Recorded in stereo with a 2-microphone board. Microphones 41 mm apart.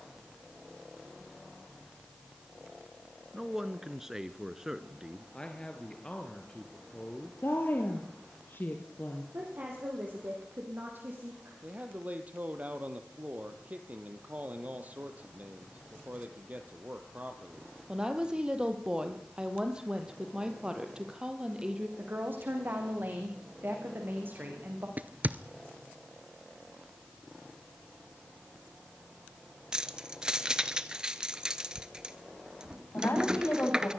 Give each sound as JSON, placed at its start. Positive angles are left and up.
{"t": 3.3, "sound": "a man speaking", "side_deg": -15, "distance_m": 1.2}
{"t": 5.3, "sound": "a man speaking", "side_deg": 20, "distance_m": 2.5}
{"t": 7.4, "sound": "a woman speaking", "side_deg": 60, "distance_m": 3.0}
{"t": 9.3, "sound": "a woman speaking", "side_deg": -55, "distance_m": 5.0}
{"t": 11.6, "sound": "a man speaking", "side_deg": -40, "distance_m": 2.5}
{"t": 17.9, "sound": "a woman speaking", "side_deg": -20, "distance_m": 3.0}
{"t": 22.0, "sound": "a woman speaking", "side_deg": -55, "distance_m": 7.0}
{"t": 25.0, "sound": "a crack", "side_deg": -45, "distance_m": 1.0}
{"t": 29.7, "sound": "keys jangling", "side_deg": -20, "distance_m": 1.1}
{"t": 32.9, "sound": "a woman speaking", "side_deg": 80, "distance_m": 10.0}